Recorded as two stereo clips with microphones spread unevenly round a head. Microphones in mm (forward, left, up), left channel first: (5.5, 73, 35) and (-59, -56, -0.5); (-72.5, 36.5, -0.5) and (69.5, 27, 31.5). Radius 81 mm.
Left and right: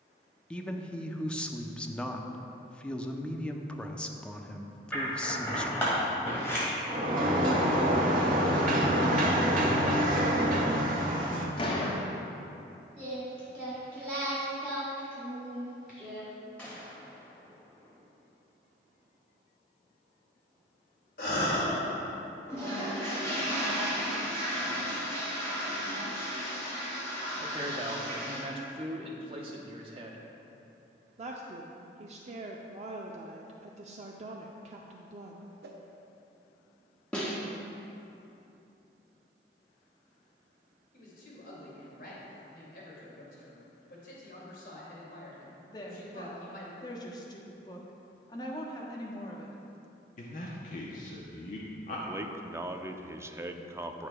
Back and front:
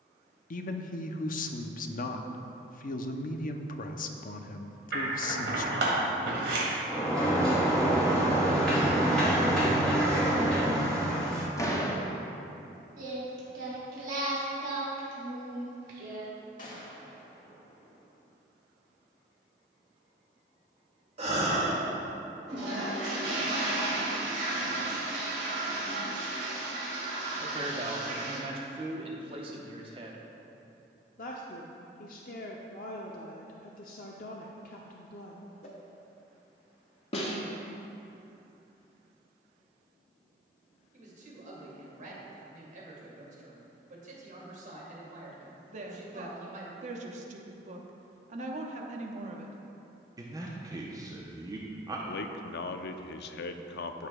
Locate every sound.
0.5 s a man speaking: 145° left, 0.6 m
4.9 s scissors: 15° right, 2 m
6.9 s a sliding door: 80° right, 1.0 m
11.6 s a door slam: 100° left, 1.1 m
13.0 s singing: 30° right, 2 m
16.6 s a gunshot: 145° left, 2 m
21.2 s a gasp: 35° left, 2.0 m
22.5 s a toilet flushing: 15° right, 2.5 m
27.4 s a man speaking: 50° right, 0.9 m
31.2 s a woman speaking: 155° right, 0.5 m
35.6 s a whoosh: 130° right, 1.0 m
37.1 s a snare drum: 130° left, 1.2 m
40.9 s a man speaking: 30° left, 2.5 m
45.7 s a woman speaking: 10° left, 0.8 m
50.2 s a man speaking: 50° left, 0.7 m
52.1 s a man speaking: 170° left, 0.5 m